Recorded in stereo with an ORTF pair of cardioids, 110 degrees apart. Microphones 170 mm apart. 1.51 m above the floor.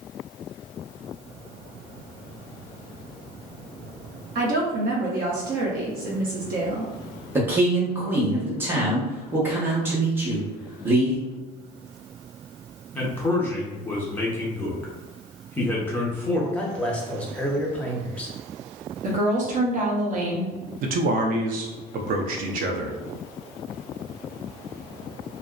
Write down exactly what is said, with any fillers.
I don't remember the austerity, said Missus Dale. The king and queen of the town will come out to meet you, Lee. And Pershing was making ook. He had turned forty. God bless those earlier pioneers. The girls turned down the lane. The two armies approached each other.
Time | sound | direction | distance
4.3 | a woman speaking | 55° right | 0.8 m
7.3 | a man speaking | 10° right | 1.0 m
12.9 | a man speaking | 10° left | 1.0 m
16.5 | a man speaking | 5° left | 0.7 m
19.0 | a woman speaking | 50° right | 1.0 m
20.8 | a man speaking | 55° right | 0.6 m